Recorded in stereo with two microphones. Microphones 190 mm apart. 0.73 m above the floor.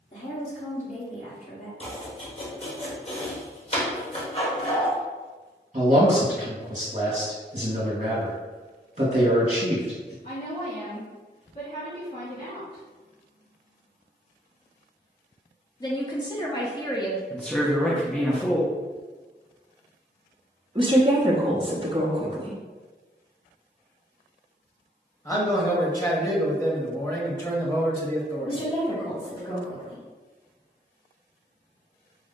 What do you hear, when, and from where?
0.1 s a woman speaking: 40° left (ahead or behind), 1.2 m
1.8 s chopping: 30° left (ahead or behind), 0.8 m
5.7 s a man speaking: 40° right (ahead or behind), 1.4 m
10.2 s a woman speaking: 55° left (ahead or behind), 1.9 m
15.8 s a woman speaking: 20° left (ahead or behind), 0.5 m
17.3 s a man speaking: 5° left (ahead or behind), 0.5 m
20.8 s a woman speaking: 30° right (ahead or behind), 0.9 m
25.2 s a man speaking: 15° left (ahead or behind), 0.7 m
28.4 s a woman speaking: 30° left (ahead or behind), 0.9 m